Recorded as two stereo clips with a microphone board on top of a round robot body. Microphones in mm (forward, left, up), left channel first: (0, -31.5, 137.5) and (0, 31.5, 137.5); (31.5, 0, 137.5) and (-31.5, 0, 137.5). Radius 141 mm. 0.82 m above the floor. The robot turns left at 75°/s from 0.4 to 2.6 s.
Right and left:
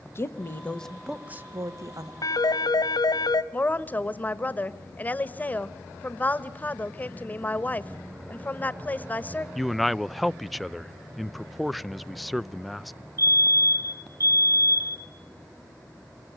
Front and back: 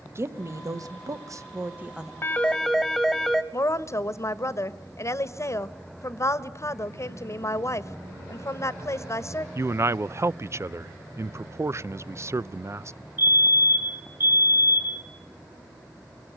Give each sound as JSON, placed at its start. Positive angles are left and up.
{"t": 0.1, "sound": "a woman speaking", "azimuth_deg": -135, "distance_m": 1.9}
{"t": 2.2, "sound": "a phone ringing", "azimuth_deg": -60, "distance_m": 1.7}
{"t": 3.5, "sound": "a woman speaking", "azimuth_deg": -30, "distance_m": 1.4}
{"t": 9.6, "sound": "a man speaking", "azimuth_deg": 180, "distance_m": 0.6}
{"t": 13.2, "sound": "a fire alarm", "azimuth_deg": 130, "distance_m": 4.0}